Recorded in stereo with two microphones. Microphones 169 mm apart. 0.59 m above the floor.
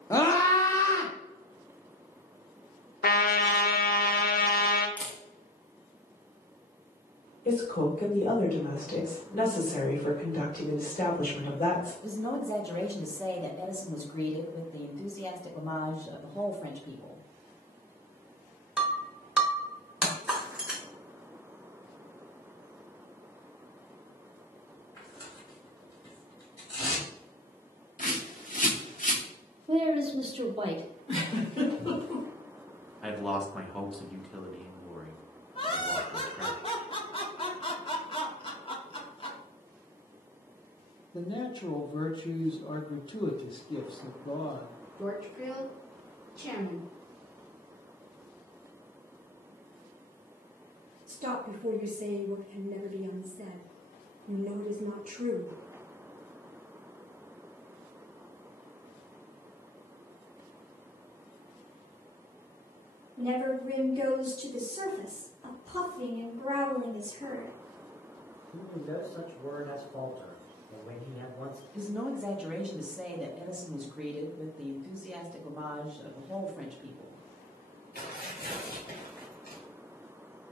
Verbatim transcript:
Is coke and the other domestics necessary for conducting an establishment of that? There's no exaggeration to say that Edison was greeted with the enthusiastic homage of the whole French people. Where is Mister White? I've lost my hopes of utility and glory. The natural virtues are gratuitous gifts of God. Dorchfield, Chairman. Stop before you say what can never be unsaid. You know it is not true. Never Grim goes to the surface, a puffing and growling is heard. Who does such word as falter? When he had once... It is no exaggeration to say that Edison was greeted with the enthusiastic homage of the whole French people.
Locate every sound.
0.1 s a scream: 20° left (ahead or behind), 0.8 m
3.0 s a trumpet: 65° left (ahead or behind), 0.6 m
5.0 s a camera shutter: 10° left (ahead or behind), 0.8 m
7.5 s a woman speaking: 60° left (ahead or behind), 1.9 m
12.0 s a woman speaking: 20° left (ahead or behind), 0.9 m
18.8 s breaking glass: 5° right (ahead or behind), 0.9 m
25.0 s tearing paper: 20° left (ahead or behind), 1.9 m
28.0 s a bird: 50° left (ahead or behind), 1.3 m
29.7 s a woman speaking: 35° right (ahead or behind), 0.9 m
31.1 s a giggle: 30° left (ahead or behind), 1.8 m
33.0 s a man speaking: centre (ahead or behind), 0.8 m
35.5 s laughter: 30° left (ahead or behind), 1.0 m
41.1 s a man speaking: 25° left (ahead or behind), 0.7 m
45.0 s a woman speaking: 5° left (ahead or behind), 1.7 m
51.1 s a woman speaking: 50° right (ahead or behind), 1.0 m
63.2 s a woman speaking: 20° right (ahead or behind), 1.1 m
68.5 s a man speaking: 15° left (ahead or behind), 2 m
71.7 s a woman speaking: 5° right (ahead or behind), 0.9 m
78.0 s tearing paper: 65° left (ahead or behind), 1.9 m